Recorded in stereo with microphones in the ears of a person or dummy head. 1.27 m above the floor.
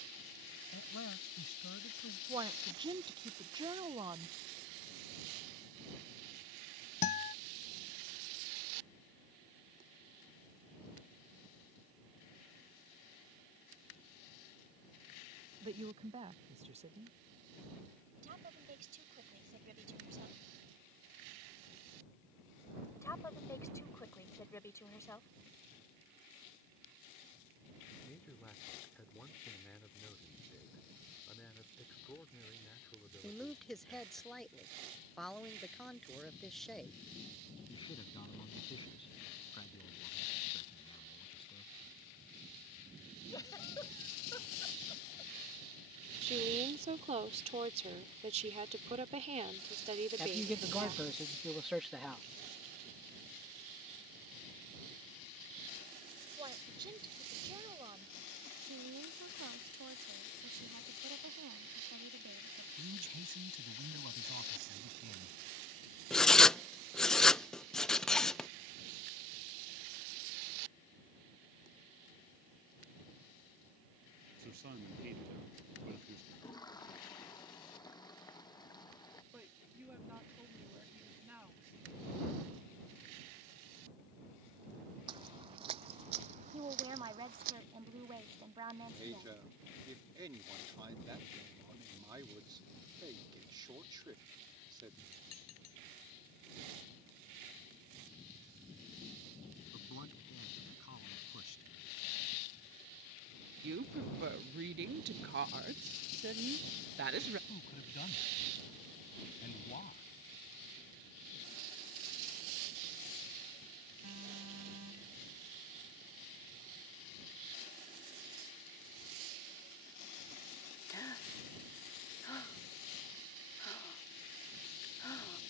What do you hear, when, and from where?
0.7 s a man speaking: 80° left
2.3 s a woman speaking: 20° right (ahead or behind)
7.0 s a guitar: 40° left (ahead or behind)
15.6 s a woman speaking: 35° right (ahead or behind)
18.2 s a woman speaking: 45° right (ahead or behind)
22.9 s a woman speaking: 15° left (ahead or behind)
28.0 s a man speaking: 5° left (ahead or behind)
33.2 s a woman speaking: 5° left (ahead or behind)
37.7 s a man speaking: 25° left (ahead or behind)
43.3 s a giggle: 20° left (ahead or behind)
46.2 s a woman speaking: 35° right (ahead or behind)
50.2 s a man speaking: centre (ahead or behind)
56.4 s a woman speaking: 25° right (ahead or behind)
58.6 s a woman speaking: 85° right
62.8 s a man speaking: 70° right (ahead or behind)
66.1 s writing: 10° left (ahead or behind)
74.4 s a man speaking: 50° right (ahead or behind)
76.3 s a toilet flushing: 20° left (ahead or behind)
79.3 s a woman speaking: 10° right (ahead or behind)
85.1 s footsteps: 25° right (ahead or behind); by 87.5 s 50° right (ahead or behind)
86.5 s a woman speaking: 25° right (ahead or behind)
88.9 s a man speaking: 20° right (ahead or behind)
95.1 s dishes clattering: 80° left
99.7 s a man speaking: 80° left
103.6 s a woman speaking: 45° right (ahead or behind)
107.5 s a man speaking: 45° left (ahead or behind)
114.0 s an alarm: 85° right
120.9 s a gasp: 15° left (ahead or behind)